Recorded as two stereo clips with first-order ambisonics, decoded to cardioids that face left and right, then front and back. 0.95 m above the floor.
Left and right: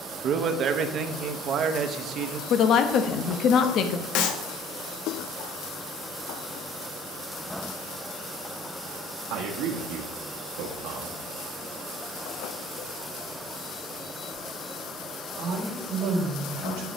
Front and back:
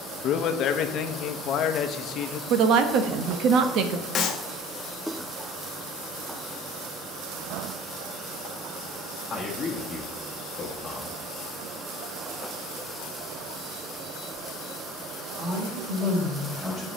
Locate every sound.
0.2 s a man speaking: 45° right, 0.7 m
2.5 s a woman speaking: 140° left, 0.8 m
4.2 s a clap: 60° left, 1.0 m
9.3 s a man speaking: 80° right, 1.2 m
15.4 s a woman speaking: 115° right, 3.5 m